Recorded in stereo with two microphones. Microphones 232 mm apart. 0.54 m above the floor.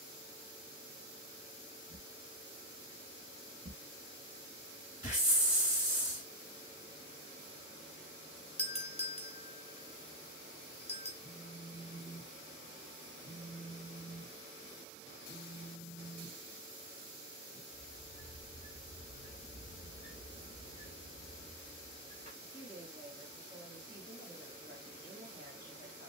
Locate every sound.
1.9 s a whoosh: 55° right (ahead or behind), 1.9 m
5.0 s a hiss: 15° right (ahead or behind), 3 m
8.6 s a doorbell: 25° left (ahead or behind), 1.1 m
11.2 s a phone buzzing: 10° right (ahead or behind), 3 m
17.7 s a sliding door: 35° right (ahead or behind), 2.5 m
22.4 s a woman speaking: 25° right (ahead or behind), 3 m